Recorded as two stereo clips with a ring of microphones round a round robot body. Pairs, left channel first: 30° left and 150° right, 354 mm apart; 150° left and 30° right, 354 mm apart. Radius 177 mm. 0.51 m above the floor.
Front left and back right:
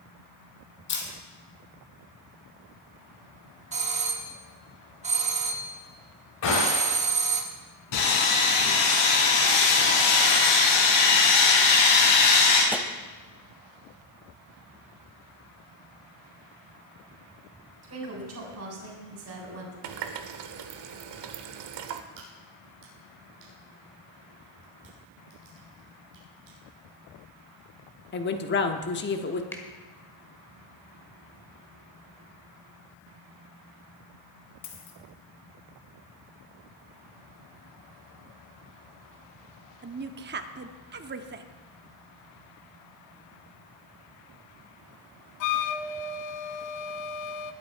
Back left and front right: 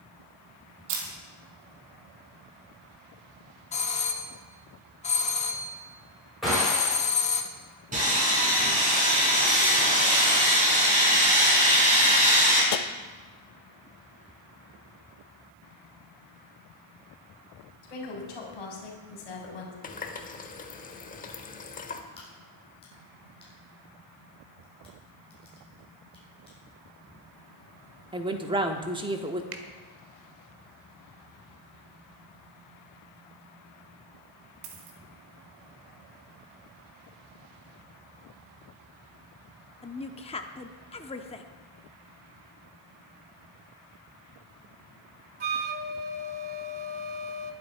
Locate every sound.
0.9 s a camera shutter: 30° right, 3 m
3.7 s a doorbell: straight behind, 1.2 m
6.4 s a gunshot: 60° left, 8 m
7.9 s sawing: 40° left, 6.5 m
12.7 s tapping: 125° left, 0.7 m
17.8 s a woman speaking: 160° left, 3.5 m
19.8 s a running tap: 140° right, 1.1 m
22.2 s a crack: 135° right, 5 m
28.1 s a woman speaking: 30° left, 1.0 m
29.5 s a finger snap: 55° right, 1.4 m
34.6 s a dropped coin: 5° right, 2 m
39.8 s a woman speaking: 155° right, 0.8 m
45.4 s a flute: 35° left, 0.9 m